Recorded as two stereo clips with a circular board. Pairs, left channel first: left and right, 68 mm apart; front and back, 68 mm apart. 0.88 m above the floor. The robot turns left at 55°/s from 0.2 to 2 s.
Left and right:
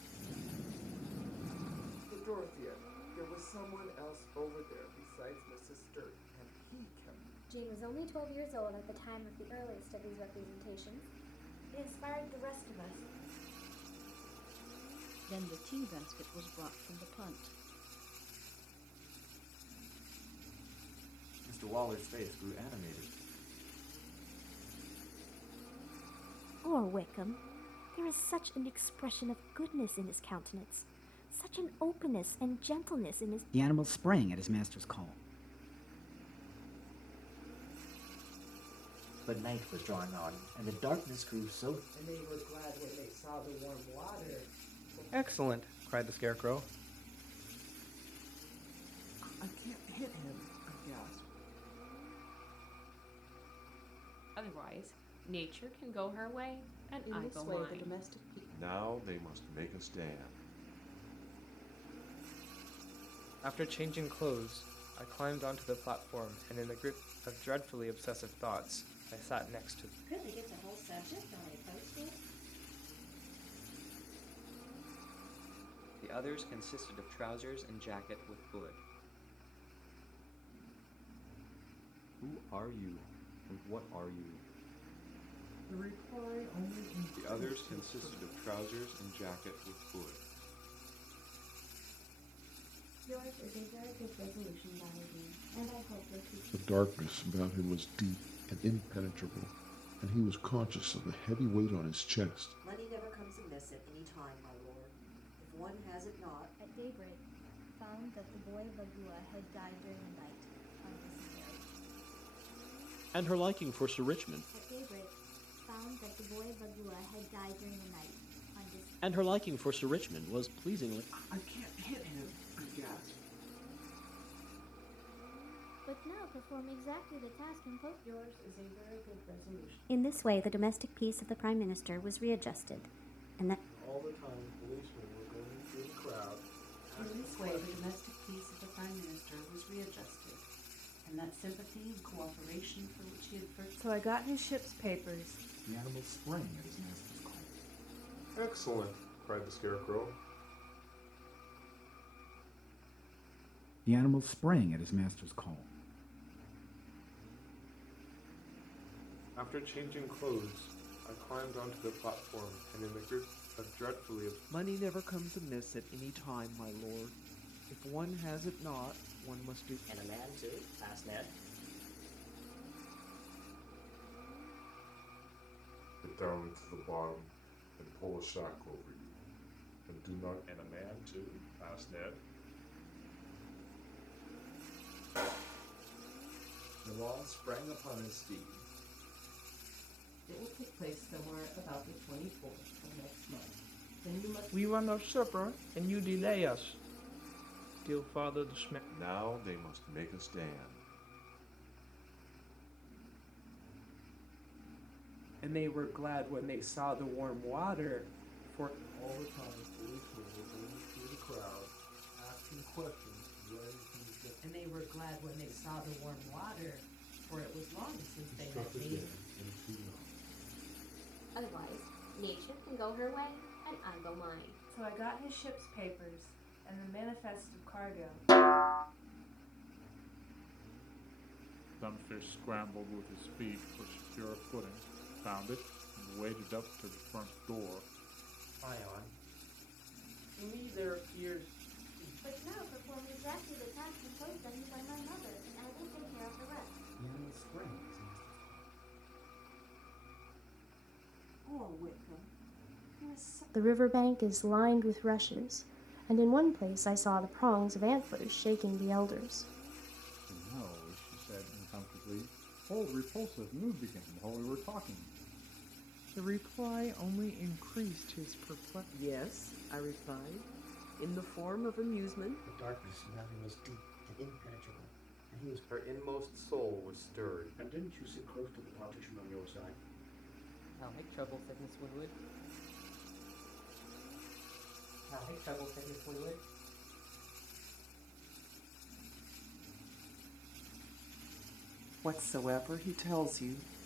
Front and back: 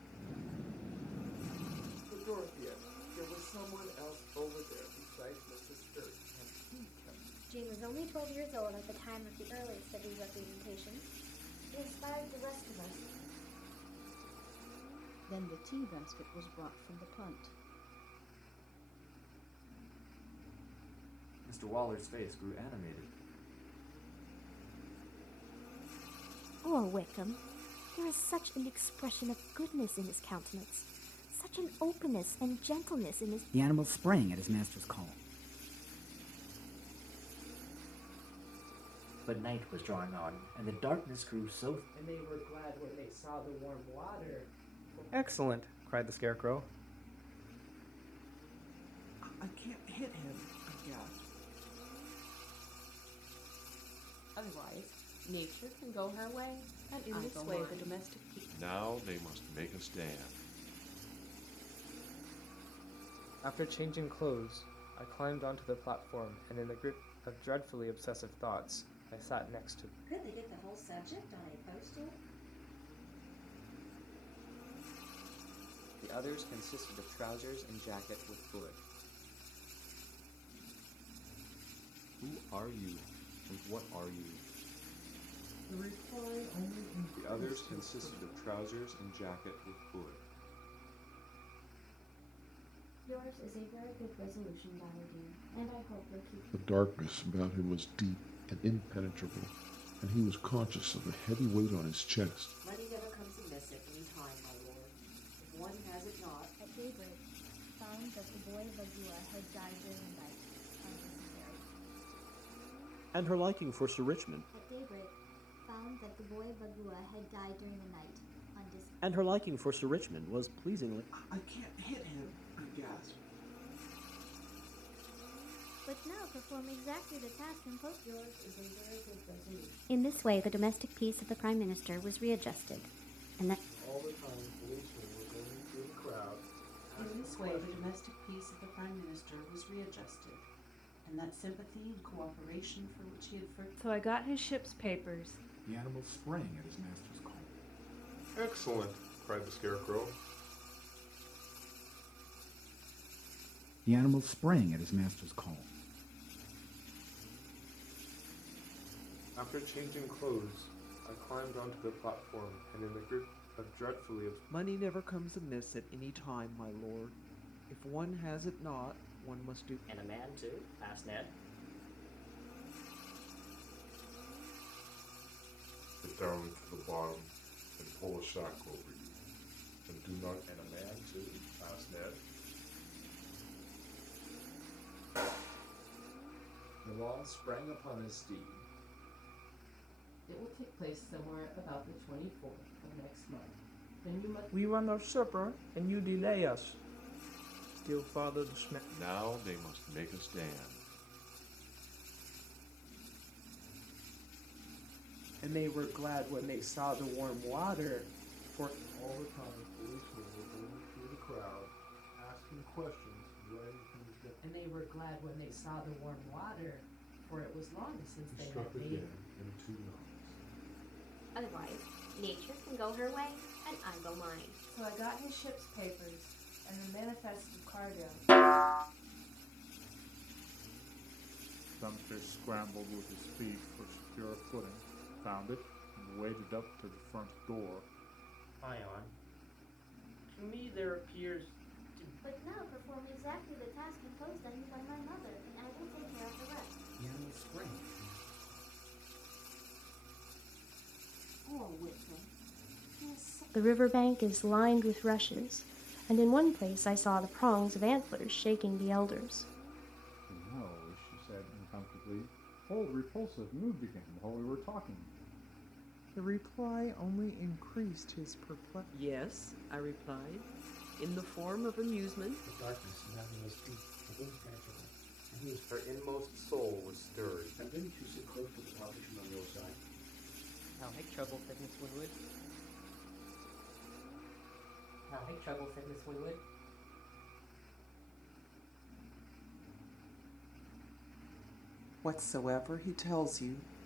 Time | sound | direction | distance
2.1 | a woman speaking | 35° left | 3.5 m
7.5 | a woman speaking | 100° left | 2.5 m
11.7 | a woman speaking | 25° left | 3 m
15.3 | a woman speaking | 10° right | 1.3 m
21.4 | a man speaking | 45° right | 2 m
26.6 | a woman speaking | 40° left | 0.5 m
33.5 | a man speaking | 160° left | 0.6 m
39.3 | a man speaking | 120° right | 2.5 m
42.0 | a woman speaking | 45° left | 3.5 m
45.1 | a man speaking | 140° right | 0.7 m
49.2 | a woman speaking | 55° left | 1.6 m
54.4 | a woman speaking | straight ahead | 1.7 m
57.0 | a woman speaking | 85° left | 2.5 m
58.5 | a man speaking | 85° right | 1.4 m
63.4 | a man speaking | 5° left | 0.8 m
70.0 | a woman speaking | 40° right | 9 m
76.0 | a man speaking | 15° left | 1.4 m
82.2 | a man speaking | 50° left | 0.8 m
85.7 | a woman speaking | 20° right | 7 m
87.2 | a man speaking | 25° left | 1.6 m
93.1 | a woman speaking | 30° right | 7.5 m
96.5 | a man speaking | 130° right | 0.8 m
102.6 | a woman speaking | 45° right | 5.5 m
106.6 | a woman speaking | 130° right | 2 m
113.1 | a man speaking | 165° left | 0.6 m
114.5 | a woman speaking | 145° right | 3 m
119.0 | a man speaking | 170° left | 0.5 m
121.1 | a woman speaking | 15° right | 8 m
125.9 | a woman speaking | 80° left | 1.1 m
128.0 | a woman speaking | 25° right | 4.5 m
129.9 | a woman speaking | 50° left | 0.7 m
133.7 | a man speaking | 35° right | 8.5 m
137.0 | a woman speaking | 20° left | 6.5 m
143.8 | a woman speaking | 65° right | 1.2 m
145.7 | a man speaking | 110° right | 2.5 m
148.3 | a man speaking | 80° left | 2 m
153.9 | a man speaking | 130° left | 0.6 m
159.4 | a man speaking | 30° left | 2 m
164.5 | a woman speaking | 35° left | 0.8 m
169.9 | a man speaking | 60° right | 3 m
176.0 | a man speaking | 55° left | 3.5 m
180.5 | a man speaking | 10° left | 3 m
185.2 | a gunshot | 135° right | 2.5 m
186.8 | a man speaking | 5° right | 8.5 m
190.3 | a woman speaking | 25° left | 6 m
194.5 | a woman speaking | 155° right | 1.0 m
198.9 | a man speaking | 115° right | 1.5 m
205.4 | a woman speaking | 140° right | 1.8 m
208.8 | a man speaking | 45° left | 4.5 m
214.4 | a woman speaking | 5° left | 8.5 m
218.3 | a man speaking | 55° right | 2.5 m
221.3 | a woman speaking | 70° left | 3.5 m
224.7 | a woman speaking | 30° left | 4.5 m
228.3 | a snare drum | 65° left | 0.9 m
231.8 | a man speaking | 150° right | 1.2 m
238.6 | a man speaking | 65° right | 4 m
242.2 | a woman speaking | 35° left | 5 m
247.0 | a man speaking | 90° left | 4.5 m
251.5 | a woman speaking | 40° right | 5.5 m
253.5 | a woman speaking | 70° right | 0.8 m
260.3 | a man speaking | 10° right | 1.2 m
266.2 | a woman speaking | 20° right | 0.7 m
268.9 | a woman speaking | 105° left | 1.0 m
272.5 | a man speaking | straight ahead | 7 m
275.7 | a man speaking | 135° right | 3 m
277.6 | a man speaking | 10° right | 8.5 m
280.8 | a man speaking | 75° left | 1.2 m
285.1 | a man speaking | 40° left | 5 m
292.0 | a woman speaking | 40° right | 1.3 m